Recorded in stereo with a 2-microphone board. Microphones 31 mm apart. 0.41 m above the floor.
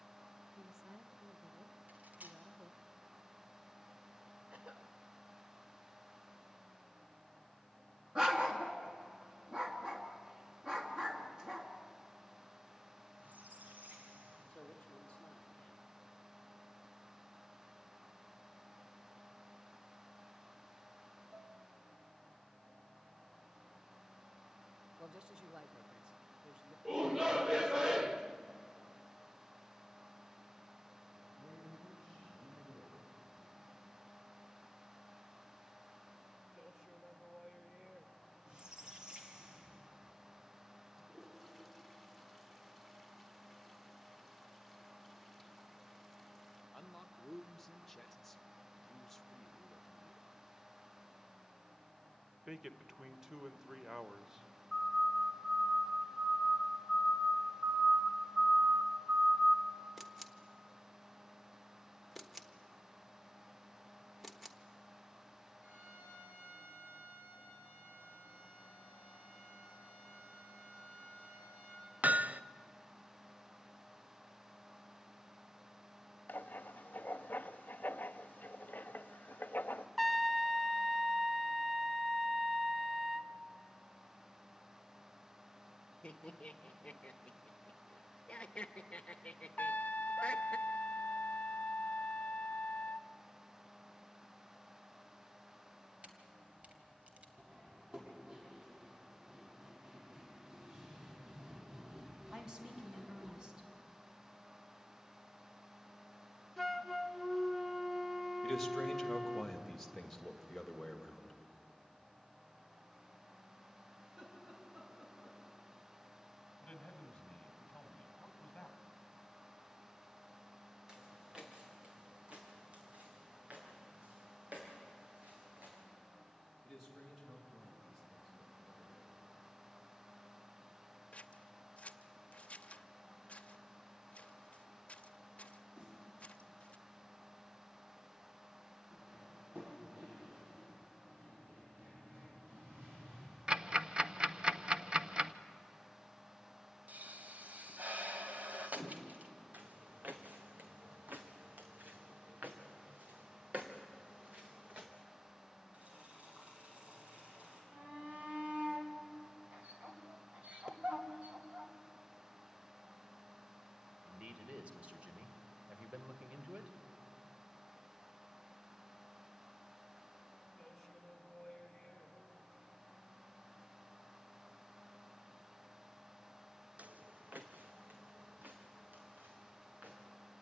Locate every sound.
0.6 s a woman speaking: 20° right (ahead or behind), 1.1 m
1.9 s cutlery clinking: 65° right (ahead or behind), 1.7 m
4.5 s a cough: 45° right (ahead or behind), 1.4 m
8.2 s a dog barking: 25° right (ahead or behind), 2 m
13.2 s a squeak: 65° right (ahead or behind), 3 m
14.5 s a man speaking: 30° left (ahead or behind), 1.2 m
21.3 s a piano: 55° right (ahead or behind), 2.5 m
25.0 s a man speaking: 30° right (ahead or behind), 1.3 m
26.9 s a shout: 20° right (ahead or behind), 1.1 m
31.1 s a man speaking: 80° right, 8.5 m
36.5 s a man speaking: 20° right (ahead or behind), 1.6 m
38.5 s a squeak: 25° right (ahead or behind), 2.5 m
41.0 s a toilet flushing: 5° right (ahead or behind), 1.9 m
46.7 s a man speaking: 5° left (ahead or behind), 0.8 m
52.5 s a man speaking: 20° right (ahead or behind), 1.0 m
54.7 s a siren: 10° right (ahead or behind), 6.5 m; by 59.6 s 15° right (ahead or behind), 1.6 m
60.0 s a camera shutter: 5° right (ahead or behind), 1.3 m
65.6 s a violin: 80° right, 7 m
72.0 s hammering: 60° right (ahead or behind), 0.5 m
76.3 s writing: 75° left (ahead or behind), 0.7 m
80.0 s a trumpet: 5° right (ahead or behind), 0.8 m
86.0 s laughter: 30° left (ahead or behind), 0.9 m
89.6 s a trumpet: 60° left (ahead or behind), 0.8 m
96.0 s a camera shutter: 45° right (ahead or behind), 2.5 m
97.4 s cutlery clinking: 40° right (ahead or behind), 7.5 m
102.3 s a woman speaking: 20° right (ahead or behind), 3.5 m
106.6 s a flute: centre (ahead or behind), 1.0 m
108.4 s a man speaking: centre (ahead or behind), 2.5 m
114.0 s laughter: 45° right (ahead or behind), 6.5 m
116.6 s a man speaking: 35° left (ahead or behind), 3 m
120.9 s footsteps: 20° right (ahead or behind), 4 m; by 125.8 s 60° right (ahead or behind), 8 m
126.6 s a man speaking: 5° right (ahead or behind), 5 m
131.1 s scissors: 40° left (ahead or behind), 0.7 m
135.8 s a snare drum: 35° right (ahead or behind), 6 m
138.9 s cutlery clinking: 75° right (ahead or behind), 9.5 m
143.5 s ticking: 30° right (ahead or behind), 0.7 m
146.9 s a pop: 60° right (ahead or behind), 1.9 m
149.5 s footsteps: 60° right (ahead or behind), 2 m; by 154.9 s 45° right (ahead or behind), 3 m
155.7 s boiling: 45° right (ahead or behind), 5.5 m
157.7 s a shout: 55° right (ahead or behind), 2.5 m
160.7 s a splash: 25° right (ahead or behind), 0.7 m
164.1 s a man speaking: 45° right (ahead or behind), 2 m
170.6 s a man speaking: 5° left (ahead or behind), 3.5 m
176.8 s footsteps: 45° right (ahead or behind), 1.0 m; by 180.0 s 85° right, 5.5 m